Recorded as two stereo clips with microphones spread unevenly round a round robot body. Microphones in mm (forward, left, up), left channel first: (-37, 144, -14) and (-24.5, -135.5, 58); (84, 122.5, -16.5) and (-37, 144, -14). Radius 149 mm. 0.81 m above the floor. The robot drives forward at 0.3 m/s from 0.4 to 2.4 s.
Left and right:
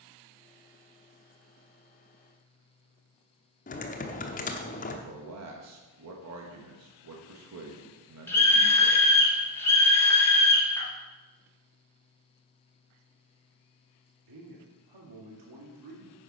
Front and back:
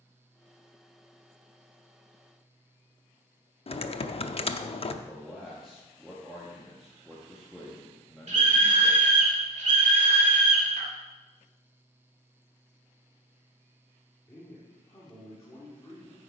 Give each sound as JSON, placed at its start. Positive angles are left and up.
{"t": 3.7, "sound": "typing on a keyboard", "azimuth_deg": 30, "distance_m": 0.9}
{"t": 5.0, "sound": "a man speaking", "azimuth_deg": -105, "distance_m": 1.4}
{"t": 8.3, "sound": "a scream", "azimuth_deg": 170, "distance_m": 3.0}
{"t": 14.3, "sound": "a man speaking", "azimuth_deg": -85, "distance_m": 2.0}